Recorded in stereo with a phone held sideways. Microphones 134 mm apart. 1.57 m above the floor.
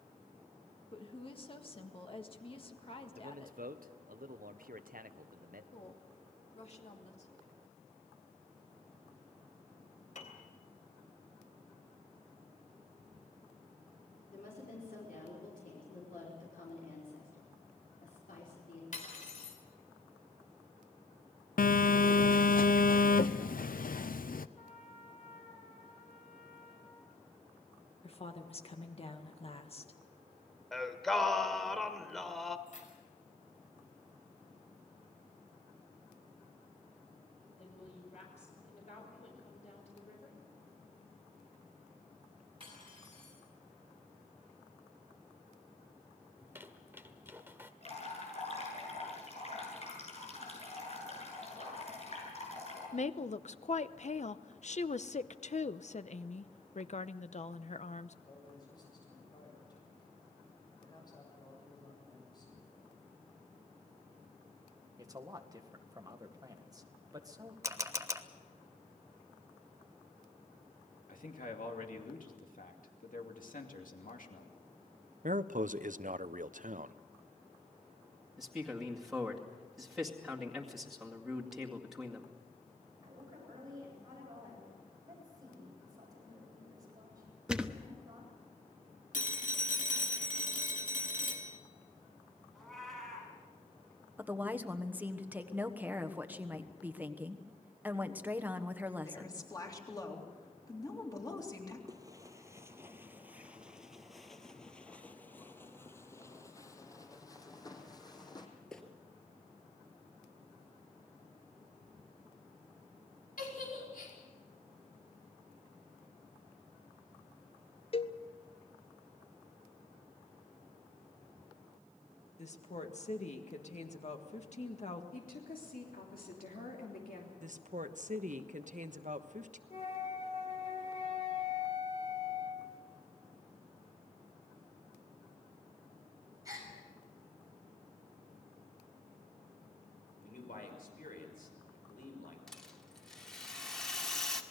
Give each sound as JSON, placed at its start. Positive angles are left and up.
{"t": 0.9, "sound": "a woman speaking", "side_deg": 40, "distance_m": 1.7}
{"t": 3.1, "sound": "a man speaking", "side_deg": -85, "distance_m": 1.1}
{"t": 5.7, "sound": "a woman speaking", "side_deg": 50, "distance_m": 2.5}
{"t": 10.2, "sound": "a piano", "side_deg": 65, "distance_m": 3.5}
{"t": 14.3, "sound": "a woman speaking", "side_deg": 75, "distance_m": 5.5}
{"t": 18.9, "sound": "cutlery clinking", "side_deg": 65, "distance_m": 4.0}
{"t": 21.6, "sound": "a phone buzzing", "side_deg": 80, "distance_m": 0.7}
{"t": 24.6, "sound": "a trumpet", "side_deg": 55, "distance_m": 6.0}
{"t": 28.0, "sound": "a woman speaking", "side_deg": 45, "distance_m": 1.8}
{"t": 30.7, "sound": "singing", "side_deg": 0, "distance_m": 1.6}
{"t": 32.7, "sound": "keys jangling", "side_deg": 60, "distance_m": 5.5}
{"t": 37.6, "sound": "a woman speaking", "side_deg": 55, "distance_m": 5.0}
{"t": 42.6, "sound": "cutlery clinking", "side_deg": -40, "distance_m": 8.0}
{"t": 46.4, "sound": "a squeak", "side_deg": -15, "distance_m": 1.5}
{"t": 47.8, "sound": "dripping", "side_deg": 50, "distance_m": 8.0}
{"t": 52.9, "sound": "a woman speaking", "side_deg": 55, "distance_m": 0.8}
{"t": 58.2, "sound": "a man speaking", "side_deg": 30, "distance_m": 7.0}
{"t": 65.0, "sound": "a man speaking", "side_deg": -25, "distance_m": 1.7}
{"t": 67.6, "sound": "a camera shutter", "side_deg": -20, "distance_m": 1.1}
{"t": 71.1, "sound": "a man speaking", "side_deg": 70, "distance_m": 2.5}
{"t": 75.2, "sound": "a man speaking", "side_deg": -65, "distance_m": 0.7}
{"t": 78.4, "sound": "a man speaking", "side_deg": -5, "distance_m": 2.0}
{"t": 83.0, "sound": "a woman speaking", "side_deg": -25, "distance_m": 9.0}
{"t": 87.5, "sound": "a thud", "side_deg": -5, "distance_m": 1.1}
{"t": 89.1, "sound": "a phone ringing", "side_deg": 65, "distance_m": 1.8}
{"t": 92.5, "sound": "a cat meowing", "side_deg": 0, "distance_m": 6.5}
{"t": 94.2, "sound": "a woman speaking", "side_deg": -10, "distance_m": 1.3}
{"t": 99.0, "sound": "a woman speaking", "side_deg": 25, "distance_m": 3.5}
{"t": 101.9, "sound": "footsteps", "side_deg": -25, "distance_m": 1.8}
{"t": 108.7, "sound": "footsteps", "side_deg": 5, "distance_m": 2.0}
{"t": 113.4, "sound": "a giggle", "side_deg": 80, "distance_m": 5.0}
{"t": 117.9, "sound": "a cowbell", "side_deg": 45, "distance_m": 0.8}
{"t": 122.4, "sound": "a woman speaking", "side_deg": 55, "distance_m": 2.0}
{"t": 125.1, "sound": "a woman speaking", "side_deg": 80, "distance_m": 3.0}
{"t": 127.4, "sound": "a woman speaking", "side_deg": -60, "distance_m": 1.1}
{"t": 129.7, "sound": "a flute", "side_deg": 55, "distance_m": 2.5}
{"t": 136.4, "sound": "a gasp", "side_deg": -25, "distance_m": 5.5}
{"t": 140.2, "sound": "a man speaking", "side_deg": 85, "distance_m": 5.0}
{"t": 142.5, "sound": "a rattle", "side_deg": 5, "distance_m": 1.9}